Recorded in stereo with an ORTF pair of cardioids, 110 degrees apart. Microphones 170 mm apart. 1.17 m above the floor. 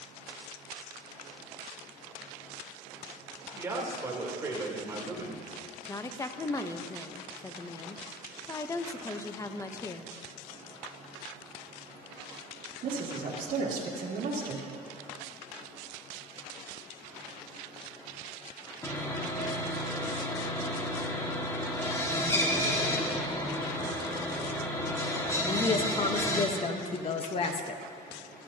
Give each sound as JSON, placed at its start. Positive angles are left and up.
{"t": 3.6, "sound": "a man speaking", "azimuth_deg": -15, "distance_m": 3.0}
{"t": 5.9, "sound": "a woman speaking", "azimuth_deg": 20, "distance_m": 0.7}
{"t": 12.8, "sound": "a woman speaking", "azimuth_deg": -50, "distance_m": 2.5}
{"t": 18.8, "sound": "sawing", "azimuth_deg": 15, "distance_m": 1.7}
{"t": 25.5, "sound": "a woman speaking", "azimuth_deg": 35, "distance_m": 1.1}